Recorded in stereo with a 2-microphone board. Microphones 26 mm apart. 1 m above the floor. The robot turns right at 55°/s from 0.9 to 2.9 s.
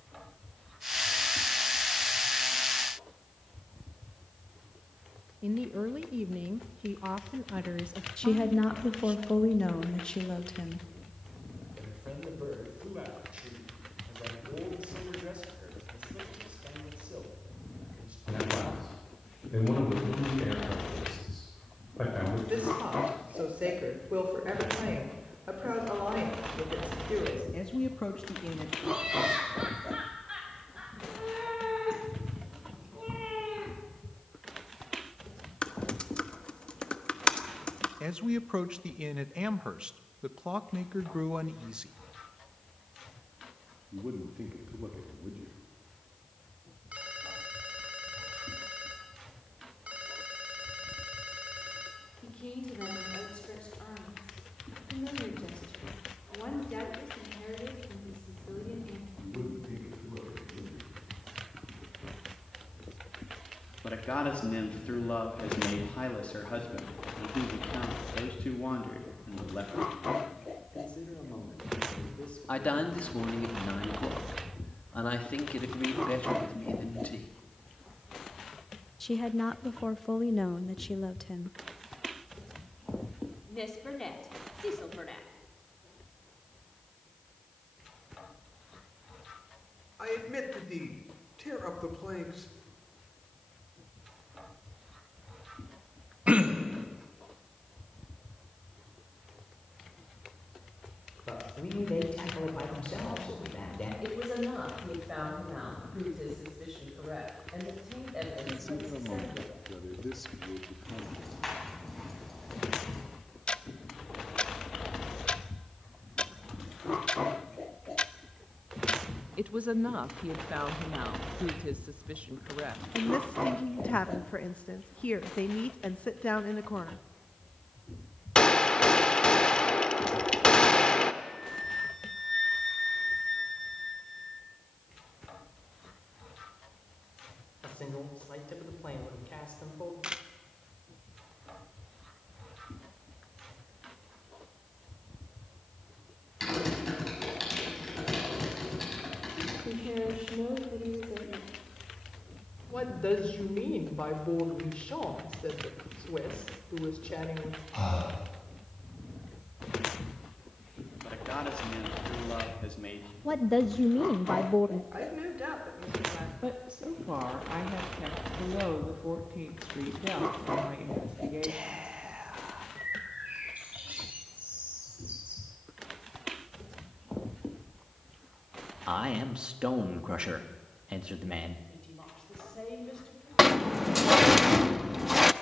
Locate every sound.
5.4 s a woman speaking: 55° right (ahead or behind), 0.8 m
8.2 s a woman speaking: 35° left (ahead or behind), 1.5 m
11.8 s a man speaking: 55° right (ahead or behind), 5 m
18.3 s a man speaking: 20° left (ahead or behind), 5 m
22.5 s a woman speaking: 85° right, 3.5 m
27.5 s a man speaking: 40° left (ahead or behind), 1.3 m
28.8 s laughter: 35° right (ahead or behind), 8 m
30.9 s a cat meowing: 35° right (ahead or behind), 4 m
35.6 s typing on a keyboard: 40° left (ahead or behind), 1.0 m
38.0 s a man speaking: 40° right (ahead or behind), 0.9 m
43.9 s a man speaking: 65° right (ahead or behind), 2.5 m
46.9 s a ringtone: 70° right (ahead or behind), 3 m
52.2 s a woman speaking: 50° left (ahead or behind), 3 m
59.2 s a man speaking: 25° right (ahead or behind), 8.5 m
63.8 s a man speaking: 60° left (ahead or behind), 2.5 m
70.7 s a man speaking: 50° left (ahead or behind), 3 m
72.5 s a man speaking: 65° left (ahead or behind), 2.5 m
79.0 s a woman speaking: 5° left (ahead or behind), 0.5 m
83.5 s a woman speaking: 15° left (ahead or behind), 3 m
90.0 s a man speaking: 5° right (ahead or behind), 3 m
96.3 s throat clearing: 55° right (ahead or behind), 1.8 m
101.3 s a man speaking: 55° left (ahead or behind), 3 m
104.0 s a woman speaking: 15° right (ahead or behind), 4.5 m
108.4 s a man speaking: centre (ahead or behind), 1.8 m
110.8 s ticking: 5° left (ahead or behind), 9 m
113.5 s ticking: 40° left (ahead or behind), 0.5 m
119.4 s a woman speaking: 65° right (ahead or behind), 0.5 m
122.9 s a woman speaking: 60° left (ahead or behind), 0.7 m
128.3 s a gunshot: 35° left (ahead or behind), 0.9 m
131.2 s a flute: 15° left (ahead or behind), 1.7 m
137.6 s a man speaking: 70° left (ahead or behind), 4 m
140.0 s a camera shutter: 40° right (ahead or behind), 1.0 m
146.4 s typing on a keyboard: 10° left (ahead or behind), 6 m
149.7 s a woman speaking: 50° right (ahead or behind), 3 m
152.7 s a woman speaking: 50° left (ahead or behind), 3 m
157.7 s breathing: 25° left (ahead or behind), 6 m
161.0 s a man speaking: 45° left (ahead or behind), 2.5 m
163.2 s a woman speaking: 10° left (ahead or behind), 0.6 m
164.9 s a woman speaking: 80° right, 3.5 m
166.4 s a woman speaking: 55° right (ahead or behind), 1.6 m
171.4 s whispering: 45° right (ahead or behind), 1.1 m
172.8 s a bird: 85° right, 5.5 m
178.9 s a man speaking: 40° right (ahead or behind), 1.9 m
181.7 s a woman speaking: 30° left (ahead or behind), 5.5 m
183.4 s a sliding door: 10° right (ahead or behind), 0.6 m